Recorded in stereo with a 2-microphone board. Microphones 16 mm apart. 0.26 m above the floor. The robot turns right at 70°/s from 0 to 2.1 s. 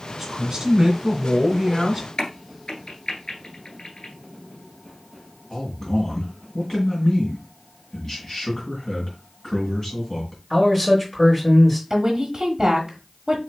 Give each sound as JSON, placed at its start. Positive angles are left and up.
{"t": 0.2, "sound": "a man speaking", "azimuth_deg": -155, "distance_m": 2.0}
{"t": 2.2, "sound": "a crack", "side_deg": 60, "distance_m": 1.3}
{"t": 5.5, "sound": "a man speaking", "side_deg": 30, "distance_m": 2.0}
{"t": 10.5, "sound": "a man speaking", "side_deg": 20, "distance_m": 2.5}
{"t": 11.9, "sound": "a woman speaking", "side_deg": -25, "distance_m": 1.1}